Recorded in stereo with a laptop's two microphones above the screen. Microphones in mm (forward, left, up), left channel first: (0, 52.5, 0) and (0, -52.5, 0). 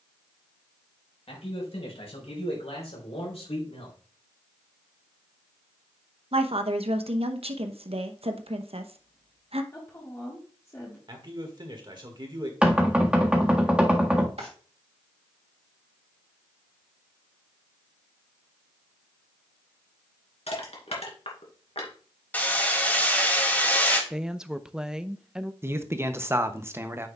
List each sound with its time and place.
1.3 s a man speaking: 70° left (ahead or behind), 4.5 m; by 4.0 s 80° left, 3 m
6.3 s a woman speaking: 65° right (ahead or behind), 0.8 m
9.7 s a woman speaking: 30° left (ahead or behind), 1.5 m
11.1 s a man speaking: 45° right (ahead or behind), 1.5 m
12.6 s knocking: 10° right (ahead or behind), 1.6 m
14.4 s a drawer: 75° right (ahead or behind), 2.5 m
20.5 s crushing: 70° left (ahead or behind), 2.5 m
22.3 s hammering: 15° left (ahead or behind), 2.5 m
24.1 s a woman speaking: 5° right (ahead or behind), 0.6 m
25.6 s a man speaking: 25° right (ahead or behind), 0.6 m